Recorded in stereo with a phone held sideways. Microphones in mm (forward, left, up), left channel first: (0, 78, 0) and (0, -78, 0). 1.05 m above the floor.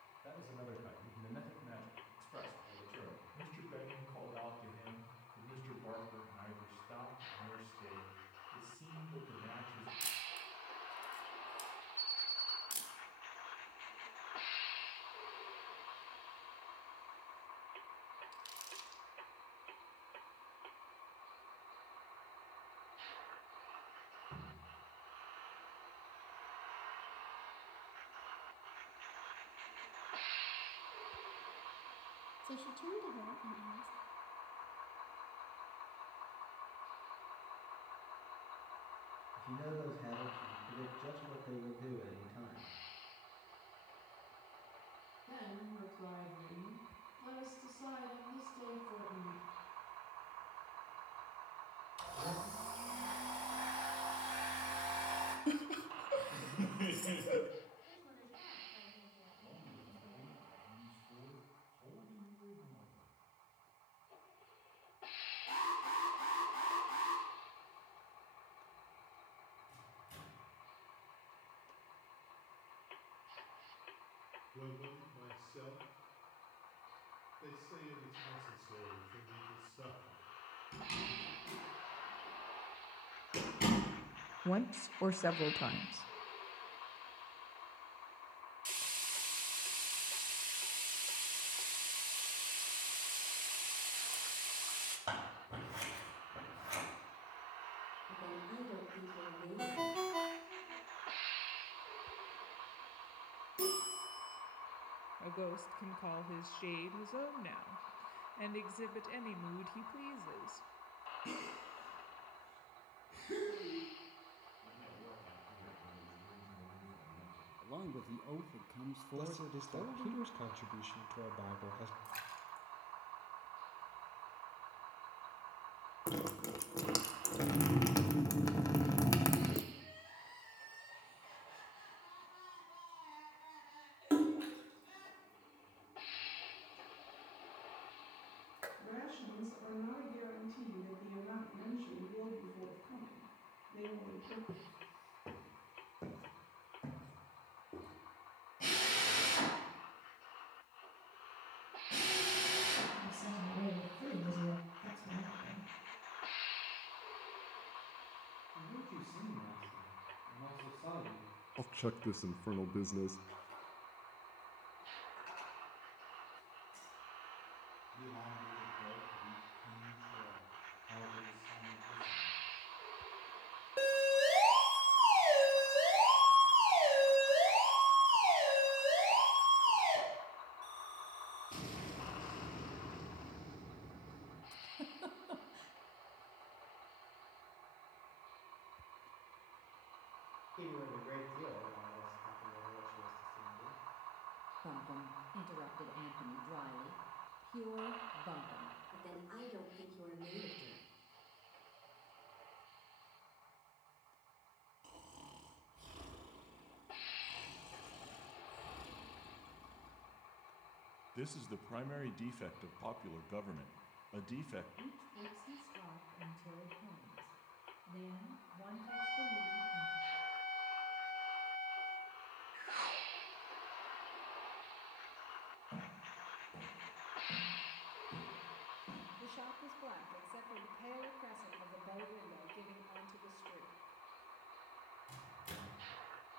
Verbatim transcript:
That was another cut. The method match expressed by the term. Mister Benyon called out to him that Mister Barker neither stopped nor stayed. It seemed that the match was... So she turned to her and asked, "If you know those habits, you can predict just what they will do at any time." "Then," replied Reed, "let us decide on this day for a meet." Do I look at myself? They say it is necessary for me to suffer. Once or several times. A ghost can call his shade his own now, and exhibit any mood he pleases. Along with the oath that comes forth, it is that Peter's contribution to our Bible has... Rations are not a guarantee that the amount mentioned will be forthcoming. They only purpose. I'll check this infernal business. He learned a great deal while this popular ritualist assembly. Bunkum, interrupted Anthony dryly. Pure bunkum. But then I don't think you're made of it. This is the primary defect of popular government. A defect. Each takes his off until it comes. Then one takes the lead and the shop was black except for the pale crescent of the bow window giving onto the street.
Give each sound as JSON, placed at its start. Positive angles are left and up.
{"t": 0.2, "sound": "a man speaking", "side_deg": 15, "distance_m": 5.5}
{"t": 3.3, "sound": "a man speaking", "side_deg": 5, "distance_m": 6.5}
{"t": 10.0, "sound": "a camera shutter", "side_deg": 55, "distance_m": 1.8}
{"t": 12.0, "sound": "an alarm", "side_deg": 15, "distance_m": 4.5}
{"t": 18.3, "sound": "crumpling", "side_deg": -25, "distance_m": 1.6}
{"t": 24.3, "sound": "dripping", "side_deg": -55, "distance_m": 0.9}
{"t": 32.4, "sound": "a woman speaking", "side_deg": 35, "distance_m": 1.2}
{"t": 39.4, "sound": "a man speaking", "side_deg": -5, "distance_m": 6.0}
{"t": 45.3, "sound": "a woman speaking", "side_deg": 25, "distance_m": 7.5}
{"t": 52.0, "sound": "a blender", "side_deg": -40, "distance_m": 3.5}
{"t": 55.5, "sound": "laughter", "side_deg": 60, "distance_m": 1.6}
{"t": 57.9, "sound": "a woman speaking", "side_deg": 20, "distance_m": 7.5}
{"t": 59.3, "sound": "a man speaking", "side_deg": -15, "distance_m": 7.0}
{"t": 65.5, "sound": "an alarm", "side_deg": 60, "distance_m": 7.5}
{"t": 69.7, "sound": "a microwave", "side_deg": 55, "distance_m": 5.5}
{"t": 74.5, "sound": "a man speaking", "side_deg": 0, "distance_m": 3.0}
{"t": 80.7, "sound": "a door slam", "side_deg": 75, "distance_m": 6.0}
{"t": 84.5, "sound": "a woman speaking", "side_deg": 15, "distance_m": 0.5}
{"t": 88.7, "sound": "frying", "side_deg": -60, "distance_m": 1.6}
{"t": 95.1, "sound": "scissors", "side_deg": -25, "distance_m": 5.5}
{"t": 98.1, "sound": "a woman speaking", "side_deg": 35, "distance_m": 4.0}
{"t": 99.6, "sound": "a ringtone", "side_deg": -5, "distance_m": 0.8}
{"t": 103.6, "sound": "a bell", "side_deg": 70, "distance_m": 6.0}
{"t": 105.2, "sound": "a woman speaking", "side_deg": 65, "distance_m": 0.5}
{"t": 111.2, "sound": "a gasp", "side_deg": 85, "distance_m": 6.0}
{"t": 114.6, "sound": "a man speaking", "side_deg": 50, "distance_m": 8.5}
{"t": 117.6, "sound": "a man speaking", "side_deg": -25, "distance_m": 0.7}
{"t": 119.2, "sound": "a man speaking", "side_deg": -45, "distance_m": 1.0}
{"t": 122.0, "sound": "a splash", "side_deg": -65, "distance_m": 1.8}
{"t": 126.1, "sound": "dripping", "side_deg": 20, "distance_m": 0.8}
{"t": 129.7, "sound": "crying", "side_deg": 30, "distance_m": 4.5}
{"t": 134.1, "sound": "a splash", "side_deg": -15, "distance_m": 1.6}
{"t": 138.8, "sound": "a woman speaking", "side_deg": 85, "distance_m": 8.0}
{"t": 144.5, "sound": "footsteps", "side_deg": -15, "distance_m": 1.9}
{"t": 148.6, "sound": "a drill", "side_deg": 60, "distance_m": 5.0}
{"t": 152.9, "sound": "a woman speaking", "side_deg": 80, "distance_m": 8.0}
{"t": 158.6, "sound": "a man speaking", "side_deg": 80, "distance_m": 2.5}
{"t": 161.6, "sound": "a man speaking", "side_deg": 15, "distance_m": 0.6}
{"t": 163.3, "sound": "a running tap", "side_deg": 85, "distance_m": 9.0}
{"t": 167.9, "sound": "a man speaking", "side_deg": 35, "distance_m": 7.5}
{"t": 173.8, "sound": "a siren", "side_deg": -10, "distance_m": 3.0}
{"t": 180.6, "sound": "an explosion", "side_deg": 55, "distance_m": 1.8}
{"t": 184.5, "sound": "a giggle", "side_deg": -30, "distance_m": 1.1}
{"t": 190.6, "sound": "a man speaking", "side_deg": 25, "distance_m": 4.5}
{"t": 194.6, "sound": "a woman speaking", "side_deg": -30, "distance_m": 1.4}
{"t": 198.9, "sound": "a woman speaking", "side_deg": -5, "distance_m": 4.0}
{"t": 204.8, "sound": "snoring", "side_deg": -55, "distance_m": 1.8}
{"t": 211.2, "sound": "a man speaking", "side_deg": 0, "distance_m": 0.9}
{"t": 214.8, "sound": "a woman speaking", "side_deg": 0, "distance_m": 2.0}
{"t": 218.9, "sound": "a trumpet", "side_deg": 60, "distance_m": 1.2}
{"t": 222.5, "sound": "a whoosh", "side_deg": -70, "distance_m": 1.5}
{"t": 225.7, "sound": "footsteps", "side_deg": 20, "distance_m": 4.0}
{"t": 229.2, "sound": "a woman speaking", "side_deg": -50, "distance_m": 1.9}
{"t": 235.1, "sound": "a microwave", "side_deg": 55, "distance_m": 3.0}